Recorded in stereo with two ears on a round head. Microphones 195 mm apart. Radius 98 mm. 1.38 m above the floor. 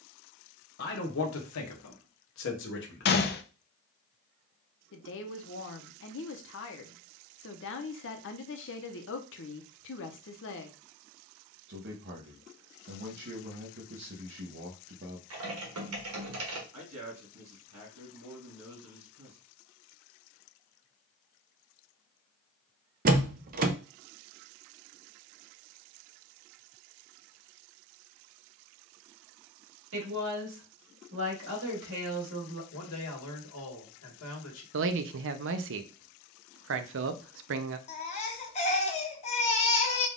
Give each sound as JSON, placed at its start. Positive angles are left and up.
{"t": 0.8, "sound": "a man speaking", "side_deg": 50, "distance_m": 1.1}
{"t": 3.0, "sound": "a gunshot", "side_deg": 50, "distance_m": 0.5}
{"t": 4.9, "sound": "a woman speaking", "side_deg": 60, "distance_m": 0.8}
{"t": 11.7, "sound": "a man speaking", "side_deg": -55, "distance_m": 0.9}
{"t": 15.3, "sound": "typing on a keyboard", "side_deg": -75, "distance_m": 1.3}
{"t": 16.7, "sound": "a man speaking", "side_deg": -85, "distance_m": 2.0}
{"t": 23.1, "sound": "a door slam", "side_deg": -40, "distance_m": 0.5}
{"t": 29.9, "sound": "a woman speaking", "side_deg": -60, "distance_m": 2.0}
{"t": 32.7, "sound": "a man speaking", "side_deg": 80, "distance_m": 1.4}
{"t": 34.7, "sound": "a man speaking", "side_deg": -60, "distance_m": 0.5}
{"t": 37.9, "sound": "a baby crying", "side_deg": 30, "distance_m": 0.8}